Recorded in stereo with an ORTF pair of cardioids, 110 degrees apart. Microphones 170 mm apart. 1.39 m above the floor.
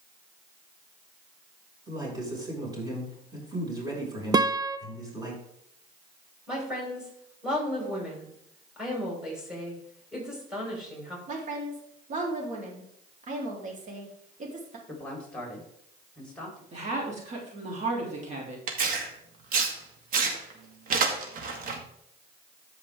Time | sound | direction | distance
1.9 | a man speaking | 20° right | 6 m
4.3 | a guitar | 20° right | 0.9 m
6.5 | a woman speaking | 5° right | 5.5 m
11.3 | a woman speaking | 50° right | 3.5 m
14.9 | a man speaking | 5° left | 4.5 m
16.7 | a woman speaking | 40° right | 3 m
18.7 | tearing paper | 55° right | 2 m